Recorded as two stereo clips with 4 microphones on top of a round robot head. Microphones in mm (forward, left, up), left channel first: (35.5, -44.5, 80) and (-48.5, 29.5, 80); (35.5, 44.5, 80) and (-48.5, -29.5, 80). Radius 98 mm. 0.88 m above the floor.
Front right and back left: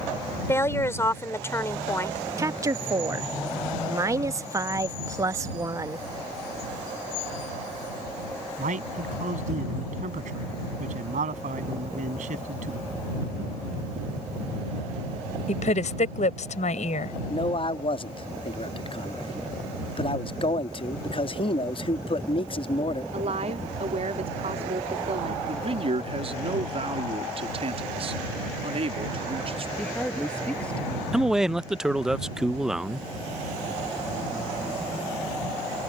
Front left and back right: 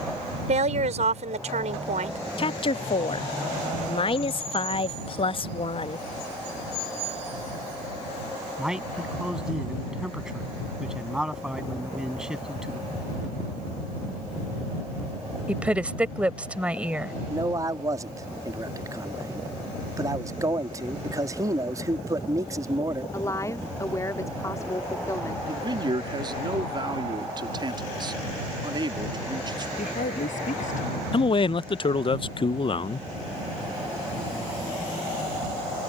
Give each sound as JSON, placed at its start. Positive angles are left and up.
{"t": 0.5, "sound": "a woman speaking", "azimuth_deg": -110}
{"t": 2.4, "sound": "a woman speaking", "azimuth_deg": 75}
{"t": 8.6, "sound": "a man speaking", "azimuth_deg": 140}
{"t": 15.5, "sound": "a woman speaking", "azimuth_deg": -60}
{"t": 17.3, "sound": "a man speaking", "azimuth_deg": -75}
{"t": 23.1, "sound": "a woman speaking", "azimuth_deg": 105}
{"t": 25.5, "sound": "a man speaking", "azimuth_deg": 170}
{"t": 29.8, "sound": "a woman speaking", "azimuth_deg": 40}
{"t": 31.1, "sound": "a man speaking", "azimuth_deg": 55}